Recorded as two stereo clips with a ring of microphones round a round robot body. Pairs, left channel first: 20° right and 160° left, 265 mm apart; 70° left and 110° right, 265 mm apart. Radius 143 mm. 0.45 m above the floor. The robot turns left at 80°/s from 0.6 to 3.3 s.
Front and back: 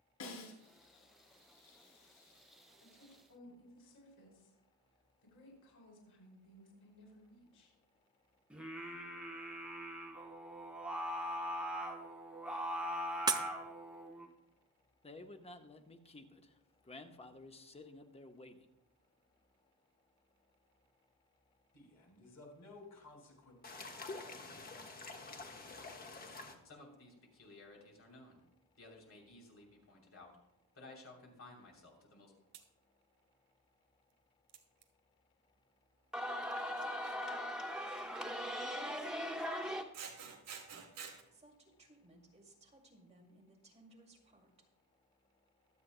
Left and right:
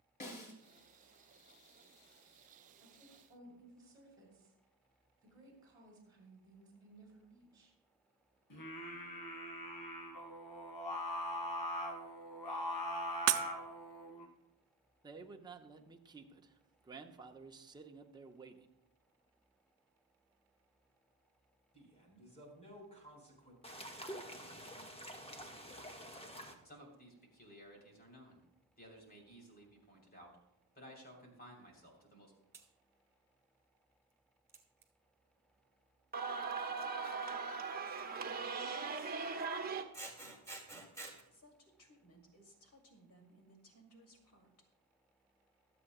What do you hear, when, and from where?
0.2 s a snare drum: 5° left, 4.5 m
2.8 s a woman speaking: 5° left, 6.5 m; by 7.7 s 35° right, 6.5 m
8.5 s singing: 70° left, 1.6 m
13.3 s breaking glass: 130° right, 0.7 m
15.0 s a man speaking: 60° right, 0.9 m
21.7 s a man speaking: straight ahead, 3.5 m
23.6 s a bird: 10° left, 1.3 m
26.6 s a man speaking: 15° left, 3 m
32.5 s a crack: 165° left, 1.4 m
36.1 s singing: 120° right, 1.1 m
39.9 s scissors: 145° left, 2 m
41.3 s a woman speaking: 95° left, 2.5 m